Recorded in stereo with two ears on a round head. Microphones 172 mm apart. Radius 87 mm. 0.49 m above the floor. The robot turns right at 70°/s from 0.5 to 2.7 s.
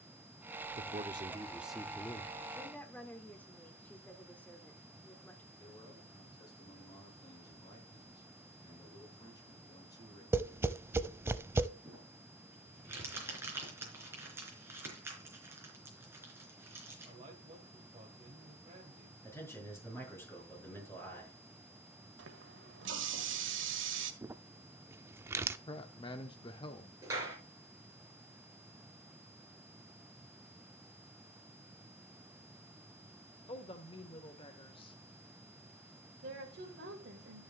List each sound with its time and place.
0.8 s a man speaking: 70° right, 0.8 m; by 2.3 s 40° left, 0.8 m
2.5 s a woman speaking: 15° left (ahead or behind), 1.6 m; by 5.4 s 10° left (ahead or behind), 1.6 m
5.6 s a man speaking: 20° left (ahead or behind), 4.5 m
10.3 s tapping: 15° right (ahead or behind), 0.5 m
11.8 s crumpling: 15° right (ahead or behind), 3.5 m
17.1 s a man speaking: 25° right (ahead or behind), 2.5 m
19.2 s a man speaking: 15° left (ahead or behind), 6.5 m
22.2 s a running tap: 70° right (ahead or behind), 1.5 m
24.2 s crumpling: 15° right (ahead or behind), 0.5 m
25.7 s a man speaking: 25° left (ahead or behind), 0.7 m
27.0 s a clap: 15° right (ahead or behind), 5 m
33.5 s a woman speaking: 25° left (ahead or behind), 1.4 m
36.2 s a woman speaking: 55° right (ahead or behind), 2.5 m